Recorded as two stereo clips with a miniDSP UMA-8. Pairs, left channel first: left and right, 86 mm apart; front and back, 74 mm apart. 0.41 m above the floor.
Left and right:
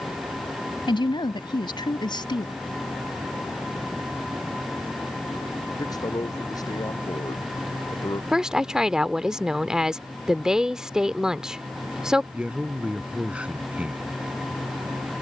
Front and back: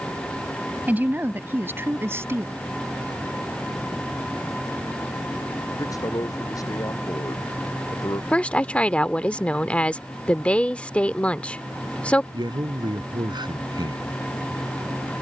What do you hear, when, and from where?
0.9 s a woman speaking: 115° left; by 2.5 s 125° left
5.8 s a man speaking: 40° left
8.3 s a woman speaking: 25° right
12.3 s a man speaking: 165° right